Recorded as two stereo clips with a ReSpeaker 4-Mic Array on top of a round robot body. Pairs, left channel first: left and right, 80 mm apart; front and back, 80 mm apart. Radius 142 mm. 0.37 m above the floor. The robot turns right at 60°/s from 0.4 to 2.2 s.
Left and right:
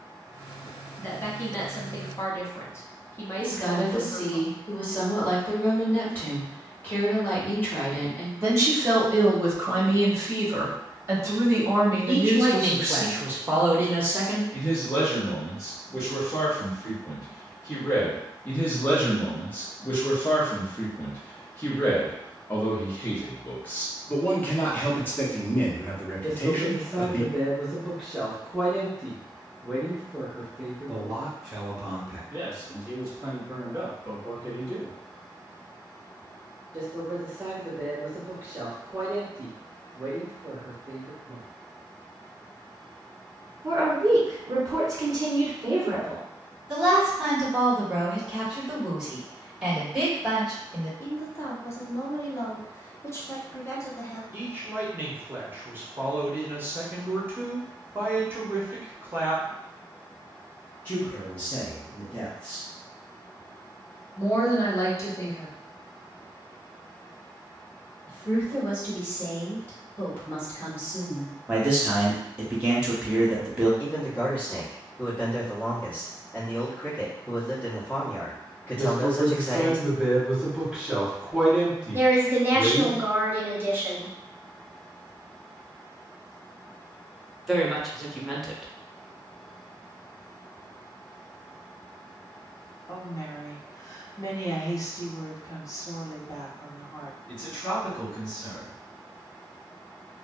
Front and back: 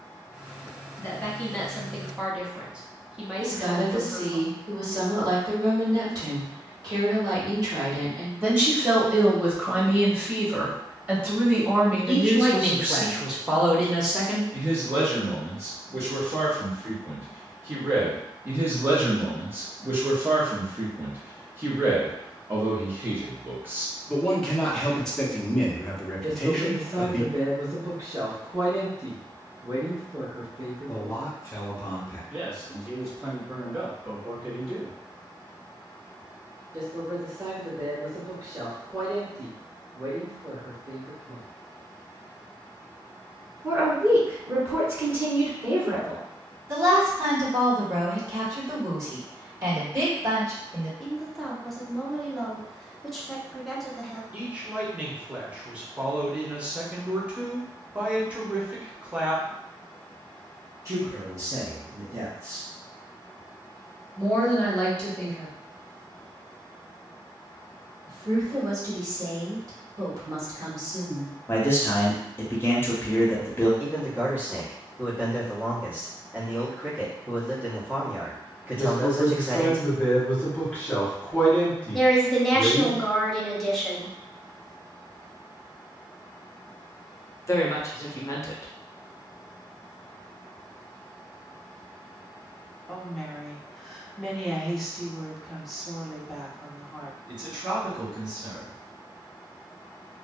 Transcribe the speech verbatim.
that Becky meant something far different. He might This god of the sea, who was somewhat like the Roman Neptune, carried a lightning trident. And then she fell ill with Crimean fever, and through the army the Each news lightning was flash was followed in a second. In his leisure moments, which were far from frequent, he read. In his leisure moments, which were far from frequent, he read, although he hated books. But one cannot help expecting men who have the reputation beside the bed was a bookshelf, quite empty, waiting for her favorite. The lot fell upon Pat. Yes, and he was plenty burned up, but what could he do? Just over the side of the bed was a bookshelf, quite empty, waiting for her favorite book. For a week, reports continued favorable. The last plant of all the row had captured the woozy, and a big bunch in the in the top was abnormally low, which pre prevented the help. Each lightning flash was followed in a second or two by a terrific clap. Jupiter was setting in the depths. More than I like to think of. If Reuther was to be saved, hope must come soon. By this time, it began to appear that the bill... Even the garter snake, who had been there the longest, and the old cricket, who had lived in the farmyard, could Just tell no such exciting... Just over the side of the bed was a bookshelf, quite empty. There is the National waiting. Guard in addition. Very much as if you meant it. Oh, Mary, many a hasty word comes sorely back on the heart. It's a tropical concern.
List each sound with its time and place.
1.0 s a woman speaking: 35° left, 0.9 m; by 4.4 s 110° left, 0.9 m
3.4 s a woman speaking: 155° left, 1.5 m
8.4 s a woman speaking: 120° right, 1.1 m
12.1 s a man speaking: 110° right, 0.8 m
14.5 s a man speaking: 145° left, 1.4 m
18.4 s a man speaking: 140° left, 0.9 m
24.1 s a man speaking: 75° left, 1.0 m
26.2 s a man speaking: 175° right, 1.1 m
30.9 s a man speaking: 20° right, 1.0 m
32.3 s a man speaking: 130° right, 1.5 m
36.7 s a man speaking: 145° right, 1.2 m
43.6 s a woman speaking: 125° right, 1.4 m
46.7 s a woman speaking: 165° right, 1.7 m
51.0 s a woman speaking: 85° left, 1.0 m
54.3 s a man speaking: 120° right, 0.9 m
60.9 s a man speaking: 155° left, 1.0 m
64.2 s a woman speaking: 75° left, 1.3 m
68.1 s a woman speaking: 150° left, 1.6 m
71.5 s a man speaking: 25° right, 1.0 m
73.8 s a man speaking: 140° left, 1.3 m
78.8 s a man speaking: 30° right, 1.3 m
81.9 s a woman speaking: 80° right, 1.0 m
87.5 s a woman speaking: straight ahead, 1.0 m
92.9 s a woman speaking: 90° left, 1.0 m
97.3 s a man speaking: 165° left, 1.9 m